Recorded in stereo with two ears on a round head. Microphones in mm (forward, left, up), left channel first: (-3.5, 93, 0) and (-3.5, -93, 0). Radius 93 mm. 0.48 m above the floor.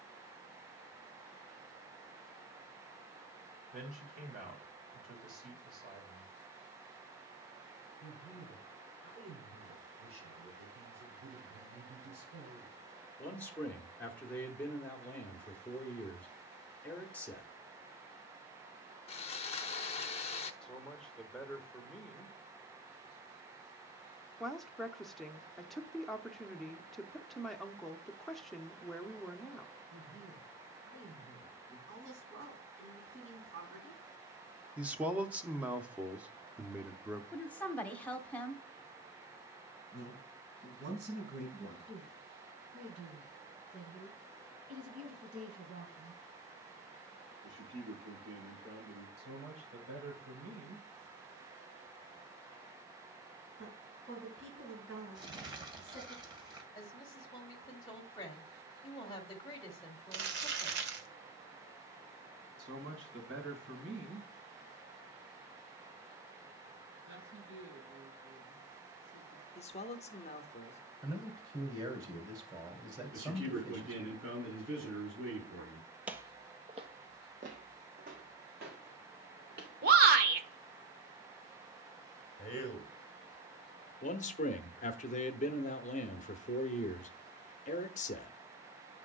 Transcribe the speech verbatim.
Then she came out and took a seat beside him. Oh, brother, I am not wishing that the gods of Midgard may be dispelled. One spring, after they had been in that land for four years, Eric said, "So much the better for me." Whilst breakfasting, I took the opportunity to put to my uncle the question where we were now. On this rock, including poverty? He swallowed some mouthfuls and made a grip. Wouldn't somebody help him? No. Once in a great while. Do. Pray do. Thank you. It is a beautiful day for walking. So much the better for me. But for the people of God, as Missus Wilmington told Frank, you will have the greatest influence with her. So much the better for me. He swallowed some mouthfuls. Another peculiarity of this ball is that Mister some Keeper went in and found that his visitor was waiting for him. Why? Hail. One spring, after they had been in that land for four years, Eric said,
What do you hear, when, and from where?
3.7 s a man speaking: 45° right (ahead or behind), 2.5 m
8.0 s a man speaking: 60° right (ahead or behind), 8 m
13.2 s a man speaking: 10° left (ahead or behind), 1.5 m
19.1 s sawing: 30° left (ahead or behind), 0.7 m
20.6 s a man speaking: 5° left (ahead or behind), 1.2 m
24.4 s a woman speaking: centre (ahead or behind), 0.7 m
29.9 s a man speaking: 65° right (ahead or behind), 7 m
31.9 s a woman speaking: 65° right (ahead or behind), 5 m
34.8 s a man speaking: 5° right (ahead or behind), 0.7 m
37.3 s a woman speaking: 10° left (ahead or behind), 1.1 m
39.9 s a man speaking: 50° right (ahead or behind), 6.5 m
41.9 s a woman speaking: 45° right (ahead or behind), 6 m
47.4 s a man speaking: 65° right (ahead or behind), 6.5 m
49.2 s a man speaking: 55° right (ahead or behind), 7.5 m
53.6 s a woman speaking: 70° right (ahead or behind), 6 m
55.1 s crumpling: 20° right (ahead or behind), 1.8 m
56.8 s a woman speaking: 20° left (ahead or behind), 1.3 m
60.1 s crumpling: 60° right (ahead or behind), 1.2 m
62.6 s a man speaking: 70° right (ahead or behind), 3 m
67.0 s a woman speaking: 65° right (ahead or behind), 4 m
69.5 s a man speaking: 35° left (ahead or behind), 0.9 m
71.0 s a man speaking: 20° right (ahead or behind), 1.8 m
73.1 s a man speaking: 65° right (ahead or behind), 7 m
76.1 s footsteps: 5° right (ahead or behind), 0.6 m; by 79.7 s 50° right (ahead or behind), 2.5 m
79.8 s a shout: 50° right (ahead or behind), 1.5 m
82.4 s a man speaking: 25° left (ahead or behind), 1.5 m
84.0 s a man speaking: 40° left (ahead or behind), 0.9 m